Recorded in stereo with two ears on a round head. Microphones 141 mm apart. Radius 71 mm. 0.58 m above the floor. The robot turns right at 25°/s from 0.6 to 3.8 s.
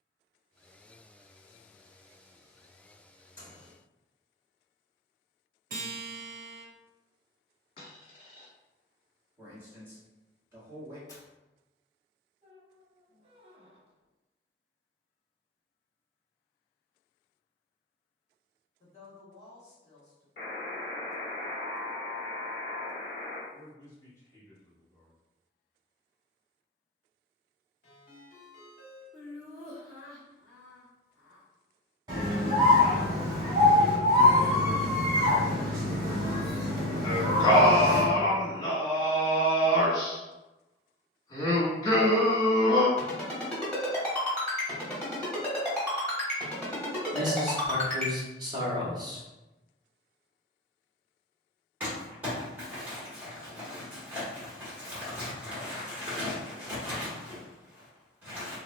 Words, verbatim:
For instance, the whole way but though the wall still stood. Where would this be hated with the guard? Missus Parker's Sorrows.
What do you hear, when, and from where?
3.4 s a microwave: 15° left (ahead or behind), 1.5 m; by 3.7 s 5° left (ahead or behind), 1.5 m
5.7 s a guitar: 60° right (ahead or behind), 0.8 m
7.8 s a dropped coin: 35° left (ahead or behind), 1.3 m
9.4 s a man speaking: 15° right (ahead or behind), 1.4 m
11.1 s footsteps: 20° left (ahead or behind), 0.7 m
12.4 s a squeak: 35° right (ahead or behind), 0.6 m
18.8 s a woman speaking: 45° left (ahead or behind), 1.2 m
20.4 s a buzzer: 55° left (ahead or behind), 1.2 m
23.5 s a man speaking: 20° left (ahead or behind), 1.0 m
27.8 s a ringtone: 60° left (ahead or behind), 1.4 m
29.1 s laughter: 5° left (ahead or behind), 1.0 m
32.1 s a scream: 25° right (ahead or behind), 1.0 m
37.0 s singing: 25° left (ahead or behind), 1.0 m
43.0 s a ringtone: 10° left (ahead or behind), 1.2 m
47.1 s a man speaking: 25° right (ahead or behind), 0.7 m
51.8 s crumpling: 10° right (ahead or behind), 1.2 m